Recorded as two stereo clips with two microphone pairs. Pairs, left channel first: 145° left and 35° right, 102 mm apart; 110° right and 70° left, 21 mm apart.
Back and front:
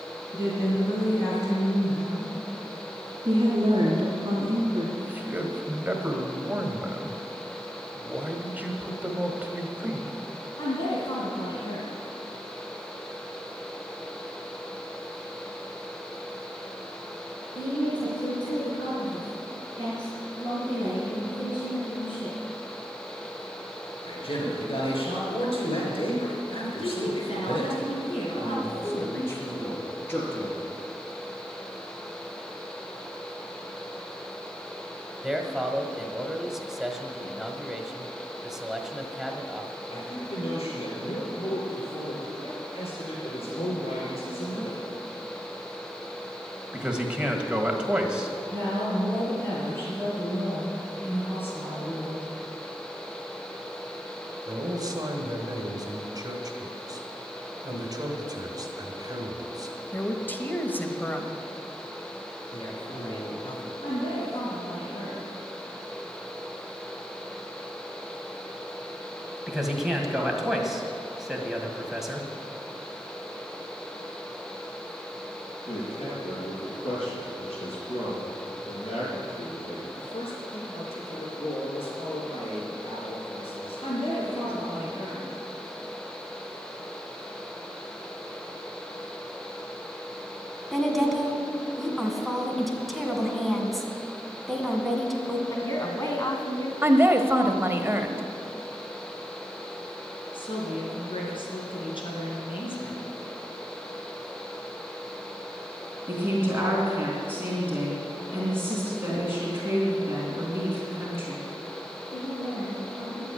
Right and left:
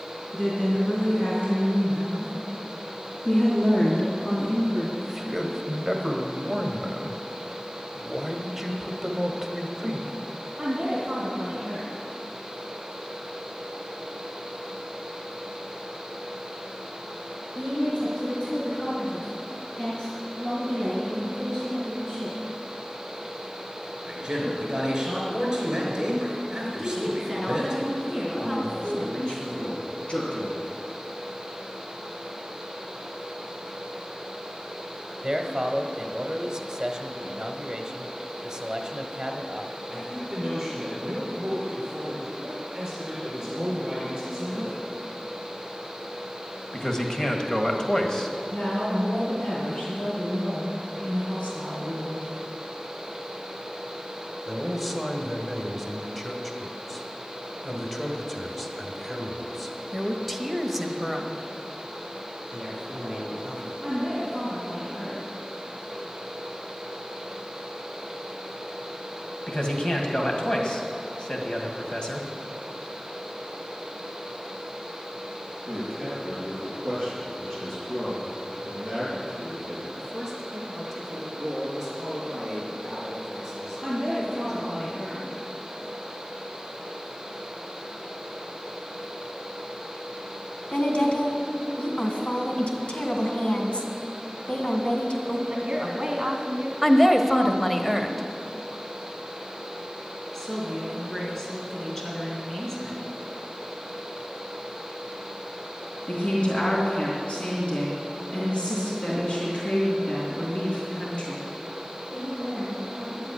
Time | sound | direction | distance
0.3 | a woman speaking | 165° right | 3.5 m
3.2 | a woman speaking | 75° right | 2.5 m
5.0 | a man speaking | 10° left | 1.3 m
10.6 | a woman speaking | 110° left | 3 m
17.6 | a woman speaking | 170° right | 4 m
24.1 | a man speaking | 125° left | 4.5 m
26.8 | a woman speaking | 160° left | 3 m
28.4 | a man speaking | 145° right | 4 m
35.2 | a man speaking | 50° left | 1.1 m
39.9 | a man speaking | 135° left | 4.5 m
46.7 | a man speaking | 100° right | 1.5 m
48.5 | a woman speaking | 145° right | 6.5 m
54.5 | a man speaking | 35° right | 1.7 m
59.9 | a woman speaking | 160° left | 1.1 m
62.5 | a man speaking | 135° left | 3 m
63.8 | a woman speaking | 155° left | 3 m
69.5 | a man speaking | 115° right | 1.9 m
75.7 | a man speaking | 165° left | 6 m
80.0 | a man speaking | 155° left | 4 m
83.8 | a woman speaking | 170° left | 5.5 m
90.7 | a woman speaking | 120° right | 2.0 m
95.5 | a woman speaking | 100° left | 2.5 m
96.8 | a woman speaking | 35° right | 1.0 m
100.3 | a woman speaking | 175° left | 3.5 m
106.1 | a woman speaking | 100° right | 3.5 m
112.1 | a woman speaking | 155° right | 5.5 m